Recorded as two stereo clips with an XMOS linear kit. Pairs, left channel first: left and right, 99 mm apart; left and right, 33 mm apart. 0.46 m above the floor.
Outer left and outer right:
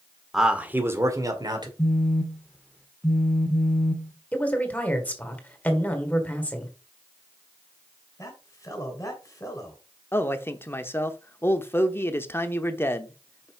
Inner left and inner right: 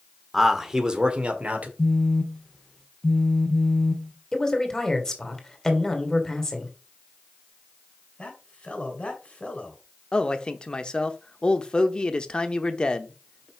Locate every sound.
0.3 s a man speaking: 5° right (ahead or behind), 1.5 m; by 1.7 s 50° right (ahead or behind), 2.0 m
1.8 s a phone buzzing: 15° left (ahead or behind), 0.9 m
4.3 s a man speaking: 15° left (ahead or behind), 2.0 m
8.2 s a man speaking: 35° left (ahead or behind), 2.5 m
10.1 s a man speaking: 20° left (ahead or behind), 0.8 m